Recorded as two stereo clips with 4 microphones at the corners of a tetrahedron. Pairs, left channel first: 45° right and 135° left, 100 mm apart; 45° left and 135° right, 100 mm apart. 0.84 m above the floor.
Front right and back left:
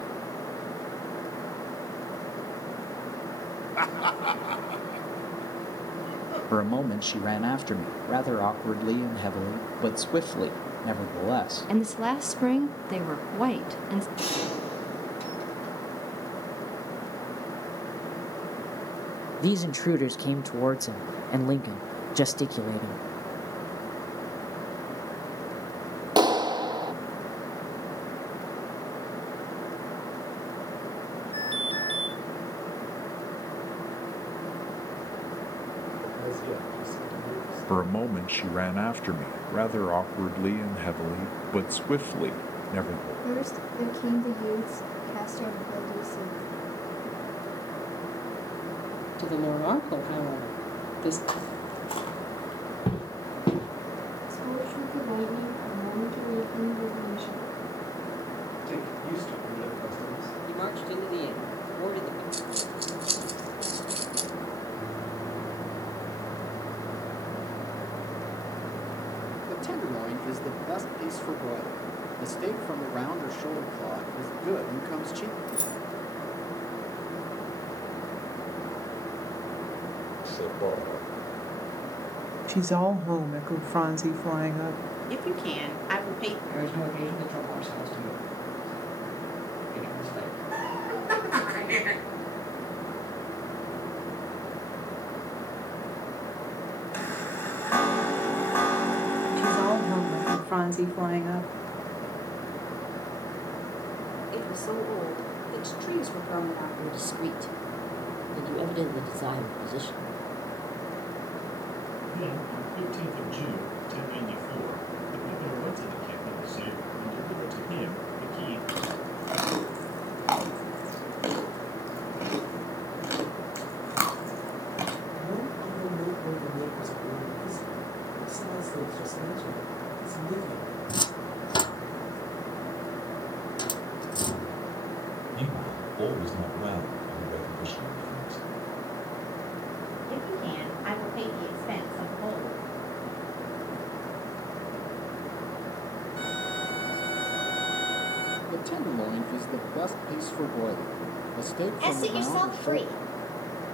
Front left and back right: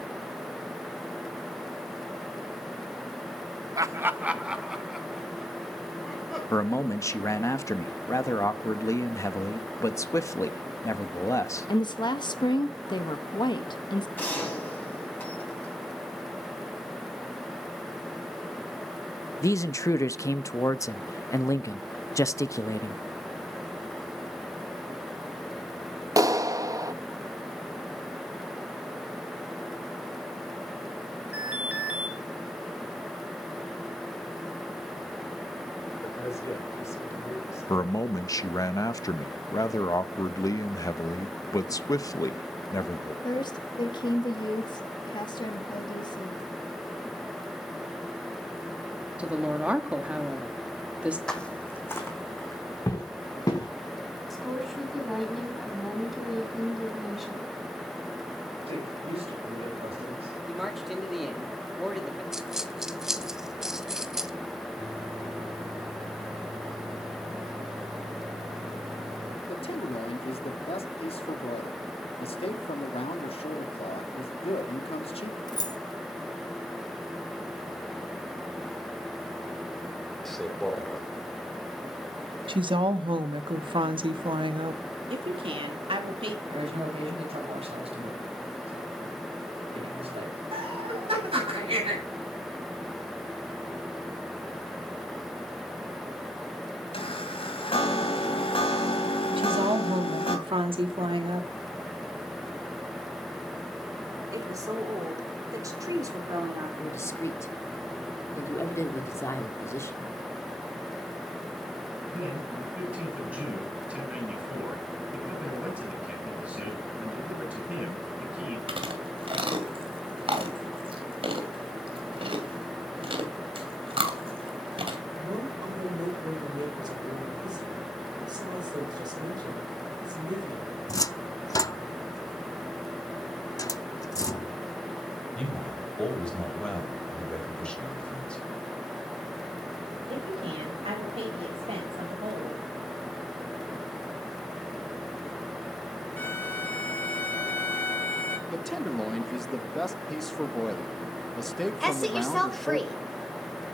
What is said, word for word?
For a moment, she ran after me, rather awkwardly and heavily, but swiftly, nevertheless. And this last spring, they were white and... These intruders came towards him, and Lincoln, gesticulating. For a moment, she ran after me, rather awkwardly and heavily, but swiftly, nevertheless. First, there came the youths, Castor and Polynices. To the Lord Arkell, however, this scorched with the lightning, a momentary indignation. Take used to primitive customs. He marched into the inn, boarded the The tenderloin is the best piece for broiling. The steak from the round or shoulder claw is good and comes cheap. She's all home, echoed Phronsie, flying up. If you can, I will pay. There's no reason to trouble ourselves to get on this thing. She's all home, echoed Phronsie, flying up. It was so old that trees were growing out and discreet, and you evidently desired a position. fifteenth of June, ten ninety-four, the governor went to the technical site and delivered to him the key. One other noteworthy note was a board of history. Besides those just mentioned, it's living. Meanwhile, all was not well on the revolutionary front. If you can, I will pay the expense of the whole. The tenderloin is the best piece for boiling. A steak from the round or shoulder.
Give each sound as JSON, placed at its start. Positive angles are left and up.
{"t": 3.8, "sound": "laughter", "azimuth_deg": -100, "distance_m": 0.5}
{"t": 6.5, "sound": "a man speaking", "azimuth_deg": -10, "distance_m": 0.9}
{"t": 11.7, "sound": "a woman speaking", "azimuth_deg": 50, "distance_m": 1.2}
{"t": 14.2, "sound": "a gunshot", "azimuth_deg": -30, "distance_m": 6.0}
{"t": 19.4, "sound": "a man speaking", "azimuth_deg": -5, "distance_m": 0.5}
{"t": 26.2, "sound": "a clap", "azimuth_deg": 175, "distance_m": 0.6}
{"t": 31.3, "sound": "an alarm", "azimuth_deg": 150, "distance_m": 7.5}
{"t": 36.0, "sound": "a man speaking", "azimuth_deg": 105, "distance_m": 2.5}
{"t": 37.7, "sound": "a man speaking", "azimuth_deg": 15, "distance_m": 0.8}
{"t": 43.2, "sound": "a woman speaking", "azimuth_deg": 10, "distance_m": 1.9}
{"t": 49.2, "sound": "a woman speaking", "azimuth_deg": -60, "distance_m": 1.2}
{"t": 51.3, "sound": "footsteps", "azimuth_deg": -35, "distance_m": 1.6}
{"t": 54.3, "sound": "a woman speaking", "azimuth_deg": 135, "distance_m": 5.5}
{"t": 58.7, "sound": "a man speaking", "azimuth_deg": -130, "distance_m": 4.5}
{"t": 60.5, "sound": "a man speaking", "azimuth_deg": -45, "distance_m": 2.0}
{"t": 62.3, "sound": "a dropped coin", "azimuth_deg": 140, "distance_m": 1.3}
{"t": 64.8, "sound": "a microwave", "azimuth_deg": -135, "distance_m": 3.5}
{"t": 69.5, "sound": "a man speaking", "azimuth_deg": 45, "distance_m": 1.6}
{"t": 75.5, "sound": "keys jangling", "azimuth_deg": 0, "distance_m": 0.7}
{"t": 80.2, "sound": "a man speaking", "azimuth_deg": -45, "distance_m": 2.0}
{"t": 82.5, "sound": "a woman speaking", "azimuth_deg": -165, "distance_m": 0.9}
{"t": 85.1, "sound": "a woman speaking", "azimuth_deg": -130, "distance_m": 1.9}
{"t": 86.5, "sound": "a man speaking", "azimuth_deg": -145, "distance_m": 5.5}
{"t": 90.5, "sound": "laughter", "azimuth_deg": -155, "distance_m": 7.5}
{"t": 96.9, "sound": "a chime", "azimuth_deg": 25, "distance_m": 3.0}
{"t": 99.4, "sound": "a woman speaking", "azimuth_deg": -155, "distance_m": 1.9}
{"t": 104.3, "sound": "a woman speaking", "azimuth_deg": -80, "distance_m": 3.0}
{"t": 106.8, "sound": "a man speaking", "azimuth_deg": 105, "distance_m": 1.7}
{"t": 112.1, "sound": "a man speaking", "azimuth_deg": 150, "distance_m": 7.5}
{"t": 118.7, "sound": "chewing", "azimuth_deg": -160, "distance_m": 2.5}
{"t": 125.2, "sound": "a woman speaking", "azimuth_deg": 180, "distance_m": 4.5}
{"t": 130.9, "sound": "a cupboard door", "azimuth_deg": -5, "distance_m": 0.6}
{"t": 135.3, "sound": "a man speaking", "azimuth_deg": 125, "distance_m": 4.5}
{"t": 140.1, "sound": "a woman speaking", "azimuth_deg": -155, "distance_m": 4.5}
{"t": 146.2, "sound": "a violin", "azimuth_deg": -25, "distance_m": 1.9}
{"t": 148.5, "sound": "a man speaking", "azimuth_deg": -40, "distance_m": 0.8}
{"t": 151.8, "sound": "a woman speaking", "azimuth_deg": -45, "distance_m": 3.0}